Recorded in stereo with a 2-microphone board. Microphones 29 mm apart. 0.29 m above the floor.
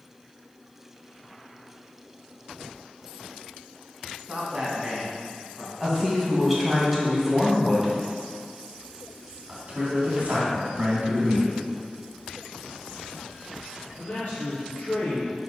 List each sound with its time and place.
4.2 s a man speaking: 10° right (ahead or behind), 2 m
5.8 s a woman speaking: centre (ahead or behind), 2 m
9.5 s a man speaking: 40° right (ahead or behind), 3 m
14.0 s a man speaking: 50° left (ahead or behind), 2.5 m